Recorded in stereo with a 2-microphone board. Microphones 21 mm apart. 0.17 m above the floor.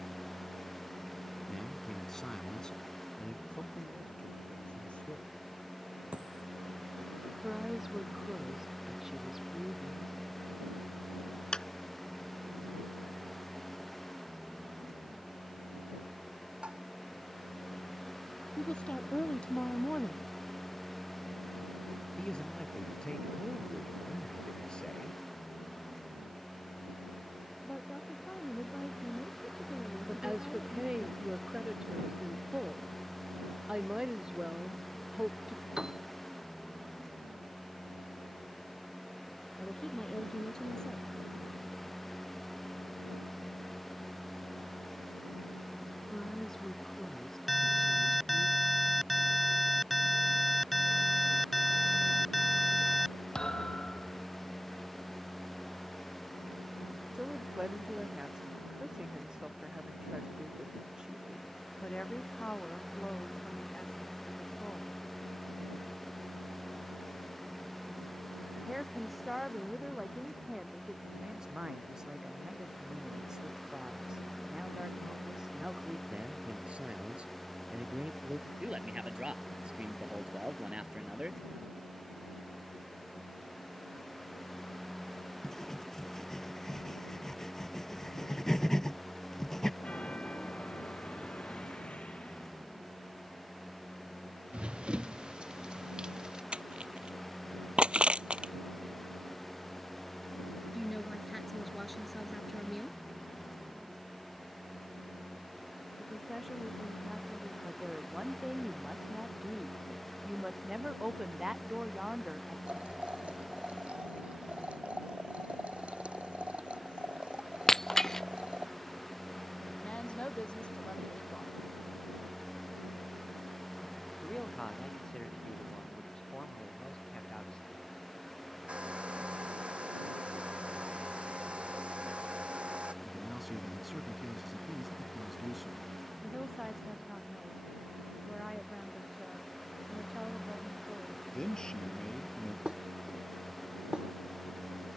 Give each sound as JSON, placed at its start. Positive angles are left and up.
{"t": 1.5, "sound": "a man speaking", "side_deg": 10}
{"t": 3.5, "sound": "a man speaking", "side_deg": 70}
{"t": 6.1, "sound": "a dropped coin", "side_deg": -80}
{"t": 7.4, "sound": "a woman speaking", "side_deg": -15}
{"t": 11.5, "sound": "a clap", "side_deg": 40}
{"t": 16.6, "sound": "tapping", "side_deg": -65}
{"t": 18.6, "sound": "a woman speaking", "side_deg": 65}
{"t": 22.2, "sound": "a man speaking", "side_deg": 45}
{"t": 27.6, "sound": "a woman speaking", "side_deg": 35}
{"t": 30.1, "sound": "a woman speaking", "side_deg": -30}
{"t": 35.8, "sound": "a piano", "side_deg": -35}
{"t": 39.6, "sound": "a woman speaking", "side_deg": 35}
{"t": 46.1, "sound": "a woman speaking", "side_deg": 20}
{"t": 47.5, "sound": "an alarm", "side_deg": 0}
{"t": 53.4, "sound": "a thud", "side_deg": 40}
{"t": 57.1, "sound": "a woman speaking", "side_deg": -35}
{"t": 61.8, "sound": "a woman speaking", "side_deg": 50}
{"t": 68.7, "sound": "a woman speaking", "side_deg": -5}
{"t": 71.2, "sound": "a man speaking", "side_deg": -30}
{"t": 76.1, "sound": "a man speaking", "side_deg": -65}
{"t": 78.6, "sound": "a man speaking", "side_deg": -50}
{"t": 85.4, "sound": "writing", "side_deg": 15}
{"t": 89.8, "sound": "a chime", "side_deg": 85}
{"t": 94.5, "sound": "running footsteps", "side_deg": -65}
{"t": 96.5, "sound": "crushing", "side_deg": -65}
{"t": 100.7, "sound": "a woman speaking", "side_deg": 5}
{"t": 106.0, "sound": "a woman speaking", "side_deg": -5}
{"t": 107.6, "sound": "a woman speaking", "side_deg": -15}
{"t": 112.7, "sound": "boiling", "side_deg": -80}
{"t": 117.7, "sound": "breaking glass", "side_deg": 15}
{"t": 119.8, "sound": "a woman speaking", "side_deg": 60}
{"t": 124.2, "sound": "a man speaking", "side_deg": 35}
{"t": 128.7, "sound": "a hair dryer", "side_deg": -75}
{"t": 133.0, "sound": "a man speaking", "side_deg": 0}
{"t": 136.2, "sound": "a woman speaking", "side_deg": -5}
{"t": 141.3, "sound": "a man speaking", "side_deg": 30}
{"t": 142.7, "sound": "dishes clattering", "side_deg": -55}